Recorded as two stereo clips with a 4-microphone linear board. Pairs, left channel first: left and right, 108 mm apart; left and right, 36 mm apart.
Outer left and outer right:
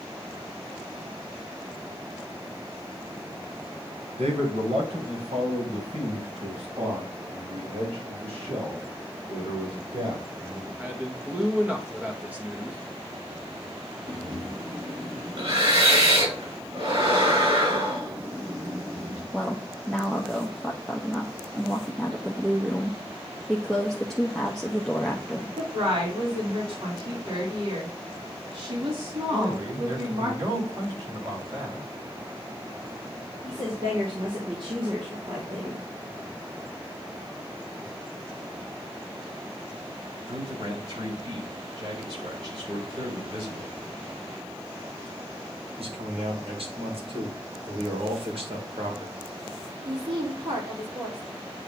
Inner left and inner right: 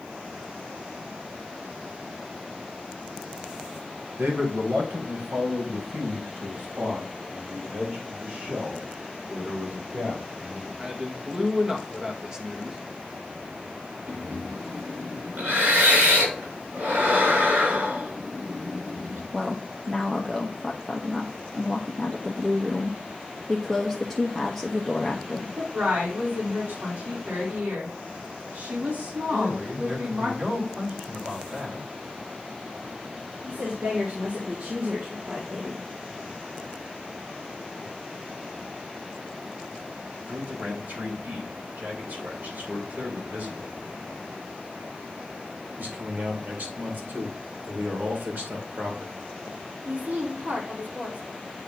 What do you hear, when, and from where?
4.2 s a man speaking: 80° right, 1.8 m; by 10.7 s 55° right (ahead or behind), 6 m
10.8 s a man speaking: 15° right (ahead or behind), 1.4 m
14.1 s breathing: 55° right (ahead or behind), 5.5 m
19.3 s a woman speaking: 5° left (ahead or behind), 0.8 m
25.6 s a woman speaking: 50° right (ahead or behind), 3 m
29.3 s a man speaking: 35° right (ahead or behind), 3 m
33.5 s a woman speaking: 50° right (ahead or behind), 2.0 m
40.3 s a man speaking: 60° right (ahead or behind), 5.5 m
45.8 s a man speaking: 60° right (ahead or behind), 2 m
49.9 s a woman speaking: 45° right (ahead or behind), 3 m